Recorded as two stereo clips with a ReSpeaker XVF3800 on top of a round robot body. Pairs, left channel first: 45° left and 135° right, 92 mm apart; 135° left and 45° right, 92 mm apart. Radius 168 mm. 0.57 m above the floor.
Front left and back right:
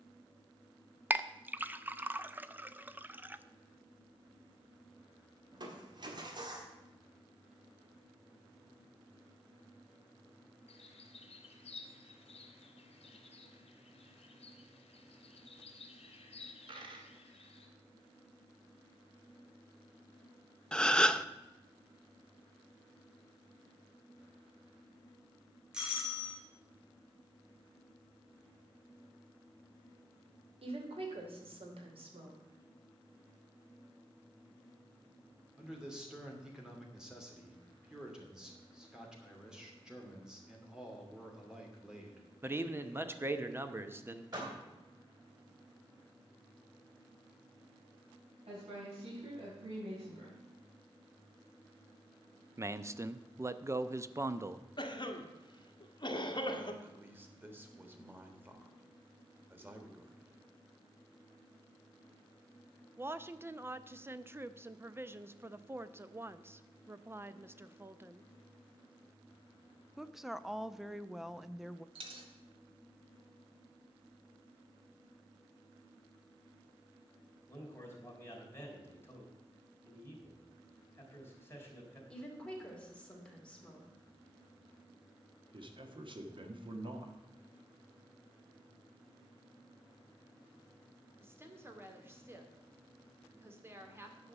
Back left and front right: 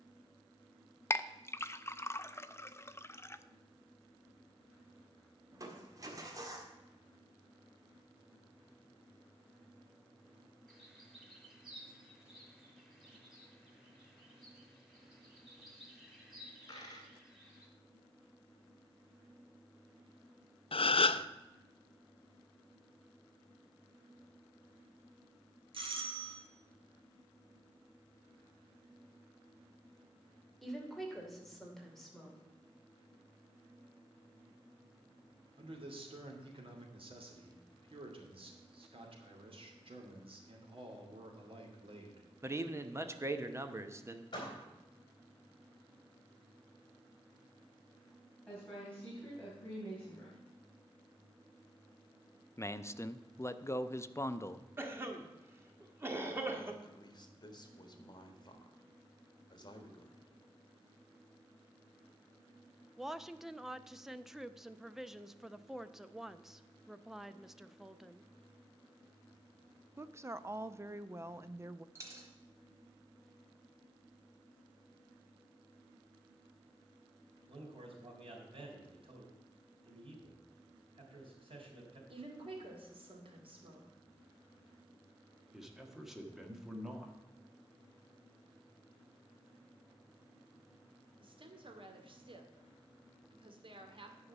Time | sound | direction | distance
1.1 | a clink | 170° left | 0.7 m
5.5 | crushing | 100° right | 1.8 m
10.7 | a bird | 40° left | 1.3 m
16.7 | a dropped coin | 175° right | 1.3 m
20.7 | a gasp | 125° left | 0.5 m
25.7 | a doorbell | 55° right | 2.5 m
30.6 | a woman speaking | 135° right | 2.5 m
35.6 | a man speaking | 55° right | 2.5 m
42.4 | a man speaking | 85° right | 1.1 m
44.3 | a door slam | straight behind | 3.5 m
48.5 | a woman speaking | 145° right | 4 m
52.6 | a man speaking | straight behind | 0.7 m
54.8 | a cough | 15° left | 1.8 m
56.8 | a man speaking | 160° left | 1.8 m
63.0 | a woman speaking | 125° right | 0.7 m
70.0 | a woman speaking | 50° right | 0.7 m
72.0 | a dropped coin | 105° right | 1.2 m
77.5 | a man speaking | 20° right | 3 m
82.1 | a woman speaking | 35° right | 3 m
85.5 | a man speaking | 130° right | 1.9 m
91.2 | a woman speaking | 70° right | 1.8 m